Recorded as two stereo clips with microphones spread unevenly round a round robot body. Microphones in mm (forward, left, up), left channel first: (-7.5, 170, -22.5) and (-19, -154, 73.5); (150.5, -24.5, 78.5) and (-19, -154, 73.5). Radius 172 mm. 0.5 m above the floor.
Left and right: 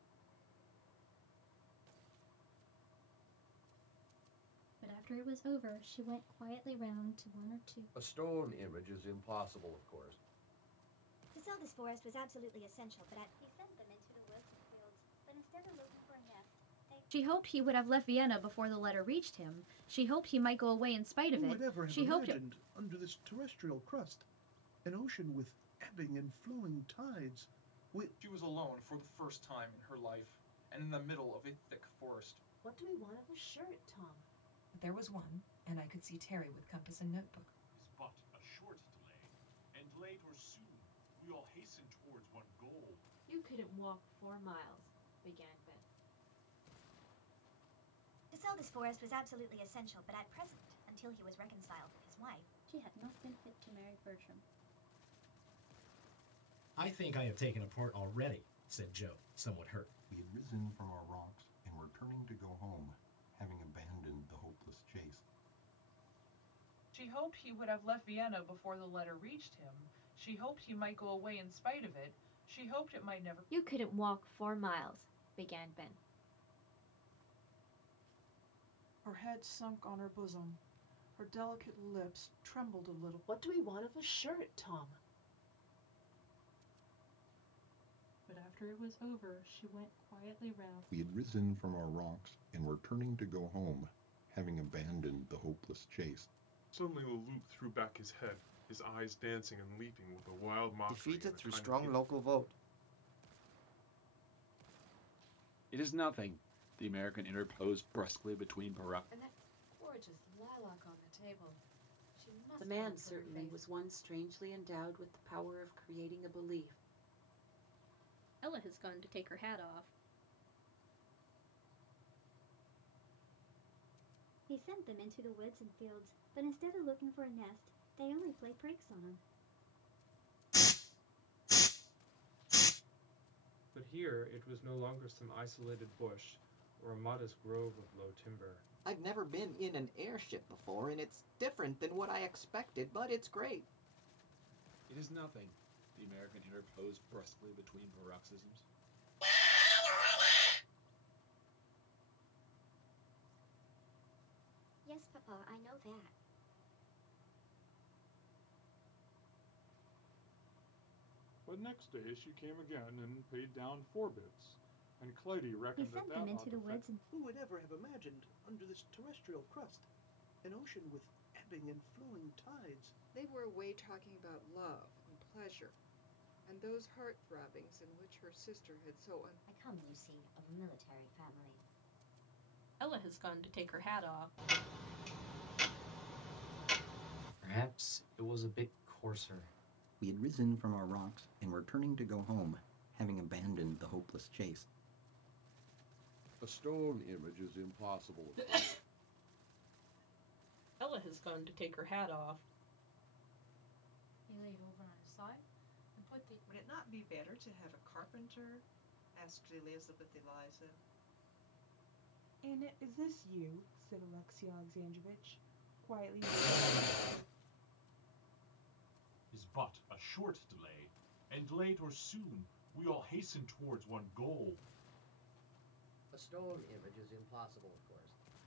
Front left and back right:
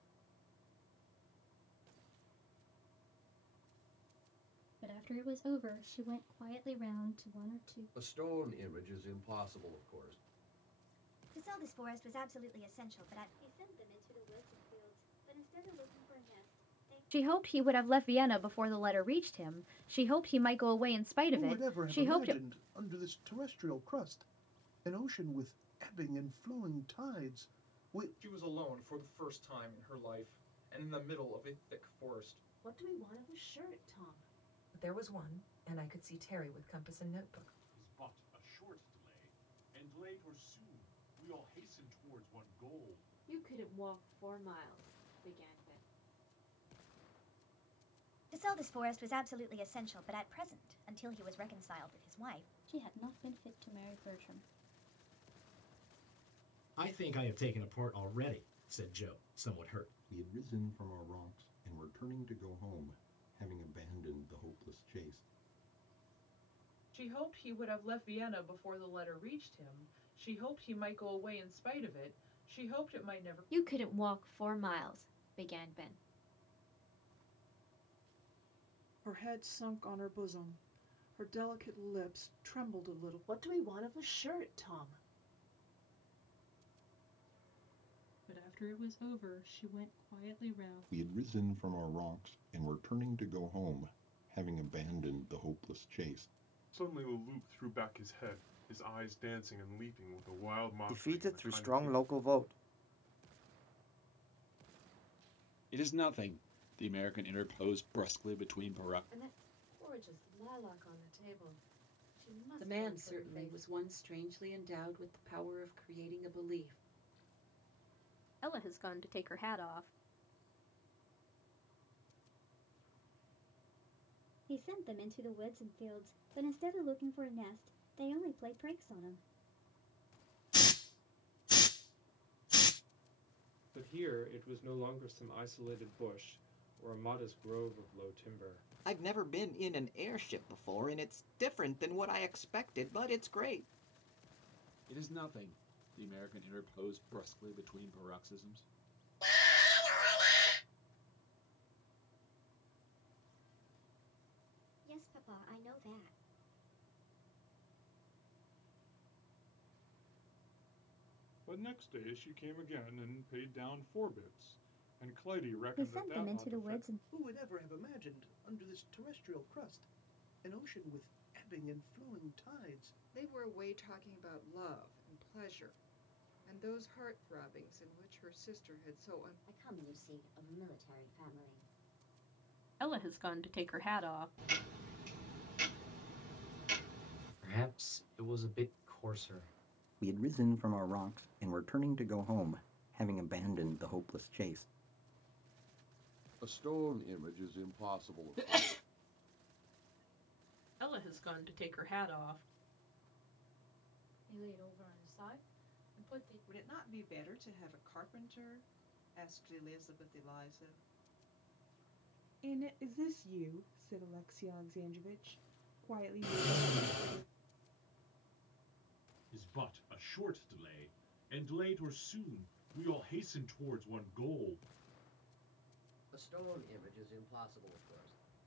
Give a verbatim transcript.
But after it was over, she went quietly round to one or two... A stone image is impossible, of course. To sell this forest was absolutely essential, but I... He sent them into the working fields, but instead of looking for a nest, they... She hoped he would have left Vienna before the letter reached him. She hoped he might go away in spite of it. Who would ever have she imagined, hoped it... under this terrestrial crust, an ocean with ebbing and flowing tides? We... She was alone for the first time in her life, and in the middle of a thick forest. What do we want of a shirt, Tom? There was one, and I could see Terry with compass and notebook. It was but a short delay, and late or soon, we all hastened towards one goal. You couldn't walk four miles, began Ben. To sell this forest was absolutely essential, but at present, until he was reconciled with his wife, she had not been fit to marry Bertram. I think I have taken a part already, said Joe, somewhat hurt. We had risen from our rocks and were turning to go home, having abandoned the hopeless chase. She hoped he would have left Vienna before the letter reached him. She hoped he might go away in spite of it. She hoped it might never... You couldn't walk four miles, began Ben. Her head sunk on her bosom. Her delicate lips trembled a little. What do we want of a shirt, Tom? But after it was over, she went quietly round. We had risen from our rocks and were turning to go home, having abandoned the hopeless chase. Suddenly Leloup threw back his head, his eyes dancing and leaping with a wild mockery. Defeated through strong local vote. It is nothing, the American interposed brusquely between Barak. And that gorgeous lilac on the table. She must the man certainly was one strangely endowed with the power of creating a belief. Ella has gone to take her hat off. He sent them into the woods and fields, but instead of looking for a nest, they only played pranks on him. But here it was no longer some isolated bush or a modest grove of low timber. I've never been in an airship before, and it's different than what I expected, but it's great. It is nothing, the American interposed brusquely between paroxysms. Yes, Papa, I know that. But next day she came again and paid down four bits, and Clytie reckoned that that... He sent them into the woods and... Who would ever have imagined, under this terrestrial crust, an ocean with ebbing and flowing tides? They were away talking about love and pleasure, and those heart-throbbings in which her sister had so... Un I come, you see, of a military family. Ella has gone to take her hat off. Perhaps it was a bit coarser. We had risen from our rocks and were turning to go home, having abandoned the hopeless chase. A stone image is impossible. Ella has gone to take her hat off. He laid over on his side and put the... Would it not be better to have a carpenter? Asked Elizabeth Eliza. Annette, is this you? Said Alexei Alexandrovich, quietly. Is but a short delay, and late or soon we all hasten towards one goal. A stone image is impossible, of course.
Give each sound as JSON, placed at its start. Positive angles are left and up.
{"t": 4.8, "sound": "a woman speaking", "azimuth_deg": -110, "distance_m": 1.3}
{"t": 8.0, "sound": "a man speaking", "azimuth_deg": 165, "distance_m": 1.9}
{"t": 11.3, "sound": "a woman speaking", "azimuth_deg": 125, "distance_m": 1.5}
{"t": 13.4, "sound": "a woman speaking", "azimuth_deg": 95, "distance_m": 3.0}
{"t": 17.1, "sound": "a woman speaking", "azimuth_deg": -75, "distance_m": 0.6}
{"t": 21.4, "sound": "a man speaking", "azimuth_deg": -130, "distance_m": 1.0}
{"t": 28.2, "sound": "a man speaking", "azimuth_deg": 95, "distance_m": 2.5}
{"t": 32.6, "sound": "a woman speaking", "azimuth_deg": 130, "distance_m": 2.0}
{"t": 34.7, "sound": "a woman speaking", "azimuth_deg": 105, "distance_m": 3.0}
{"t": 37.8, "sound": "a man speaking", "azimuth_deg": 125, "distance_m": 3.5}
{"t": 43.3, "sound": "a woman speaking", "azimuth_deg": 110, "distance_m": 1.4}
{"t": 48.3, "sound": "a woman speaking", "azimuth_deg": -60, "distance_m": 1.4}
{"t": 52.7, "sound": "a woman speaking", "azimuth_deg": -15, "distance_m": 1.0}
{"t": 56.8, "sound": "a man speaking", "azimuth_deg": 60, "distance_m": 1.7}
{"t": 60.1, "sound": "a man speaking", "azimuth_deg": 75, "distance_m": 2.5}
{"t": 66.9, "sound": "a woman speaking", "azimuth_deg": 100, "distance_m": 3.0}
{"t": 73.5, "sound": "a woman speaking", "azimuth_deg": 125, "distance_m": 1.1}
{"t": 79.0, "sound": "a woman speaking", "azimuth_deg": -105, "distance_m": 1.9}
{"t": 83.3, "sound": "a woman speaking", "azimuth_deg": 145, "distance_m": 1.5}
{"t": 88.3, "sound": "a woman speaking", "azimuth_deg": 30, "distance_m": 1.2}
{"t": 90.9, "sound": "a man speaking", "azimuth_deg": -160, "distance_m": 0.8}
{"t": 96.7, "sound": "a man speaking", "azimuth_deg": 120, "distance_m": 1.2}
{"t": 100.9, "sound": "a man speaking", "azimuth_deg": -70, "distance_m": 0.8}
{"t": 105.7, "sound": "a man speaking", "azimuth_deg": 40, "distance_m": 0.7}
{"t": 109.1, "sound": "a woman speaking", "azimuth_deg": 135, "distance_m": 3.0}
{"t": 112.6, "sound": "a woman speaking", "azimuth_deg": 175, "distance_m": 2.0}
{"t": 118.4, "sound": "a woman speaking", "azimuth_deg": -25, "distance_m": 0.8}
{"t": 124.5, "sound": "a woman speaking", "azimuth_deg": -115, "distance_m": 1.5}
{"t": 130.5, "sound": "a hiss", "azimuth_deg": 85, "distance_m": 0.6}
{"t": 133.8, "sound": "a man speaking", "azimuth_deg": -150, "distance_m": 1.6}
{"t": 138.8, "sound": "a man speaking", "azimuth_deg": 0, "distance_m": 0.7}
{"t": 144.9, "sound": "a man speaking", "azimuth_deg": -35, "distance_m": 1.3}
{"t": 149.2, "sound": "a shout", "azimuth_deg": 100, "distance_m": 1.6}
{"t": 154.8, "sound": "a woman speaking", "azimuth_deg": 165, "distance_m": 2.0}
{"t": 161.5, "sound": "a man speaking", "azimuth_deg": 60, "distance_m": 1.0}
{"t": 165.8, "sound": "a woman speaking", "azimuth_deg": -85, "distance_m": 0.7}
{"t": 167.1, "sound": "a man speaking", "azimuth_deg": 60, "distance_m": 1.1}
{"t": 173.1, "sound": "a woman speaking", "azimuth_deg": 55, "distance_m": 1.0}
{"t": 179.5, "sound": "a woman speaking", "azimuth_deg": 110, "distance_m": 2.5}
{"t": 182.8, "sound": "a woman speaking", "azimuth_deg": -65, "distance_m": 1.5}
{"t": 184.4, "sound": "ticking", "azimuth_deg": 170, "distance_m": 1.1}
{"t": 187.4, "sound": "a man speaking", "azimuth_deg": 125, "distance_m": 2.0}
{"t": 190.0, "sound": "a man speaking", "azimuth_deg": -85, "distance_m": 0.7}
{"t": 196.4, "sound": "a man speaking", "azimuth_deg": -160, "distance_m": 0.7}
{"t": 198.4, "sound": "a sneeze", "azimuth_deg": -50, "distance_m": 1.5}
{"t": 200.8, "sound": "a woman speaking", "azimuth_deg": -170, "distance_m": 2.0}
{"t": 204.3, "sound": "a woman speaking", "azimuth_deg": 135, "distance_m": 3.0}
{"t": 206.5, "sound": "a woman speaking", "azimuth_deg": 105, "distance_m": 1.9}
{"t": 212.4, "sound": "a woman speaking", "azimuth_deg": -120, "distance_m": 1.0}
{"t": 216.2, "sound": "snoring", "azimuth_deg": 105, "distance_m": 1.8}
{"t": 219.3, "sound": "a man speaking", "azimuth_deg": 75, "distance_m": 2.5}
{"t": 226.1, "sound": "a man speaking", "azimuth_deg": -160, "distance_m": 1.7}